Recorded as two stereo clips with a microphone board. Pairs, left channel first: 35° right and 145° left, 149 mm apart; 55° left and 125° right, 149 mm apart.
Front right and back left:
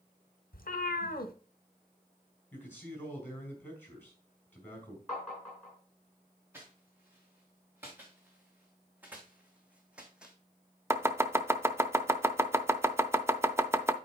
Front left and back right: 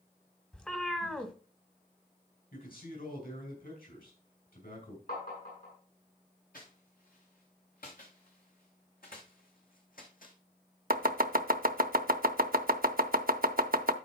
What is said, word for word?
You can see it all there in the pictures. Tobacco.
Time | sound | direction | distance
0.5 | a cat meowing | 30° right | 0.7 m
2.5 | a man speaking | 40° left | 4.5 m
5.1 | tapping | 50° left | 6 m
6.5 | footsteps | 70° left | 4 m
10.9 | chopping | 140° right | 0.6 m